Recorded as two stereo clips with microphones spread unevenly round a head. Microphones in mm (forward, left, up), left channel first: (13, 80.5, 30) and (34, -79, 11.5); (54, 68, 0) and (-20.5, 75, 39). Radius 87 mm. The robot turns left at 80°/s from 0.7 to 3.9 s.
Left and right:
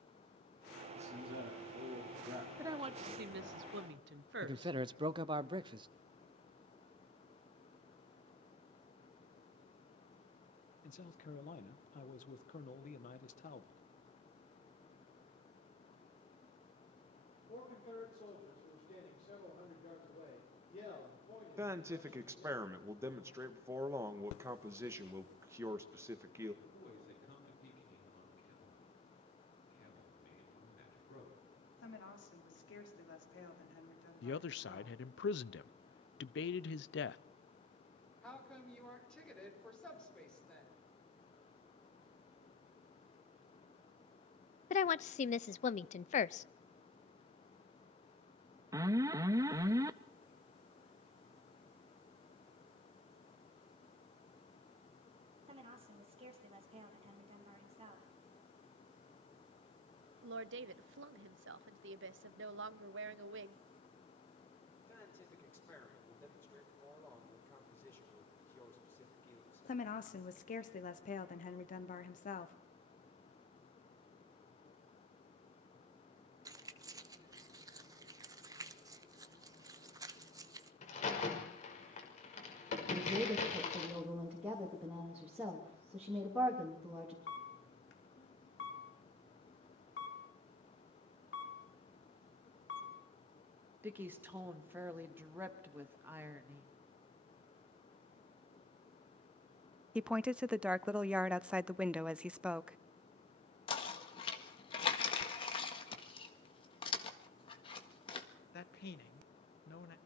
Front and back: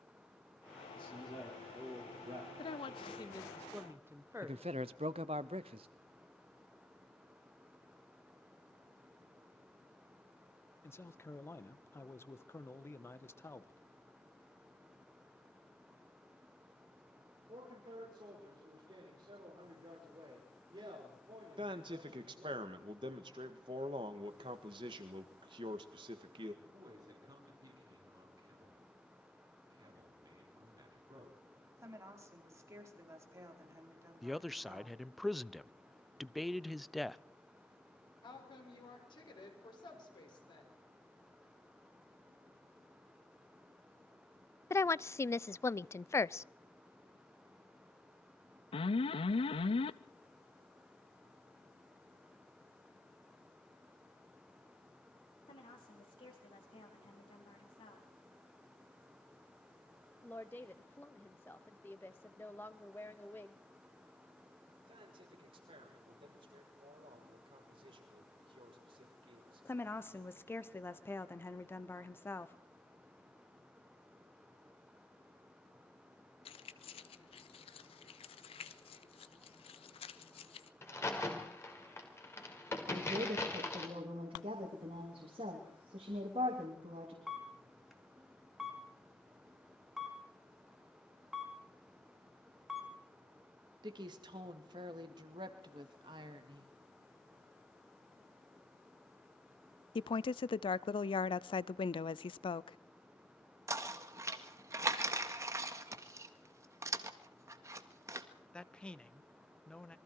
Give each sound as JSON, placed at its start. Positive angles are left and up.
{"t": 0.9, "sound": "a man speaking", "azimuth_deg": -25, "distance_m": 5.5}
{"t": 2.6, "sound": "a woman speaking", "azimuth_deg": -5, "distance_m": 1.2}
{"t": 4.4, "sound": "a man speaking", "azimuth_deg": -145, "distance_m": 0.7}
{"t": 10.8, "sound": "a man speaking", "azimuth_deg": 60, "distance_m": 1.2}
{"t": 17.5, "sound": "a man speaking", "azimuth_deg": 150, "distance_m": 5.5}
{"t": 21.6, "sound": "a man speaking", "azimuth_deg": -160, "distance_m": 1.7}
{"t": 26.6, "sound": "a man speaking", "azimuth_deg": 140, "distance_m": 5.5}
{"t": 31.8, "sound": "a woman speaking", "azimuth_deg": 125, "distance_m": 4.5}
{"t": 34.2, "sound": "a man speaking", "azimuth_deg": 95, "distance_m": 0.7}
{"t": 38.2, "sound": "a woman speaking", "azimuth_deg": 15, "distance_m": 6.5}
{"t": 44.7, "sound": "a woman speaking", "azimuth_deg": 65, "distance_m": 0.6}
{"t": 48.7, "sound": "an alarm", "azimuth_deg": -10, "distance_m": 0.7}
{"t": 55.5, "sound": "a woman speaking", "azimuth_deg": -30, "distance_m": 4.5}
{"t": 60.2, "sound": "a woman speaking", "azimuth_deg": -80, "distance_m": 0.8}
{"t": 64.9, "sound": "a man speaking", "azimuth_deg": 175, "distance_m": 6.0}
{"t": 69.7, "sound": "a woman speaking", "azimuth_deg": 55, "distance_m": 1.1}
{"t": 76.5, "sound": "keys jangling", "azimuth_deg": -10, "distance_m": 1.2}
{"t": 80.8, "sound": "a crack", "azimuth_deg": 55, "distance_m": 5.5}
{"t": 82.9, "sound": "a woman speaking", "azimuth_deg": -165, "distance_m": 3.5}
{"t": 87.3, "sound": "a camera shutter", "azimuth_deg": 90, "distance_m": 3.5}
{"t": 93.8, "sound": "a woman speaking", "azimuth_deg": -165, "distance_m": 2.0}
{"t": 100.0, "sound": "a woman speaking", "azimuth_deg": 0, "distance_m": 0.5}
{"t": 103.7, "sound": "knocking", "azimuth_deg": 155, "distance_m": 1.6}
{"t": 108.5, "sound": "a man speaking", "azimuth_deg": 85, "distance_m": 1.3}